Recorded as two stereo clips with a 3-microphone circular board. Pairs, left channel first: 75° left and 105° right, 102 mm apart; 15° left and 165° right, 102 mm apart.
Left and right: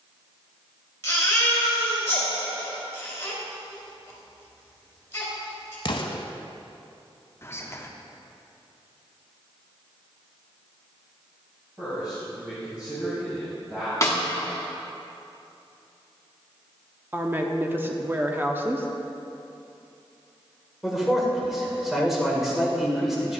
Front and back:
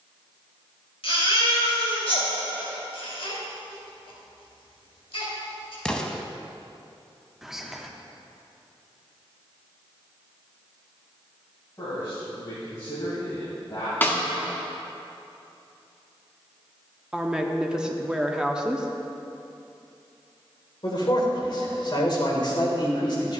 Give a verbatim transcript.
First, we would consider the environment. Our magnificent warehouses. For the fourth piece, satisfying slightly increased the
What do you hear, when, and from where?
1.0 s a baby crying: 10° left, 2.5 m
5.8 s an explosion: 95° left, 0.7 m
7.4 s whispering: 110° left, 0.7 m
11.8 s a man speaking: 35° right, 3.5 m
14.0 s a snare drum: 65° left, 1.2 m
17.1 s a woman speaking: 100° right, 0.6 m
20.8 s a man speaking: 20° right, 1.9 m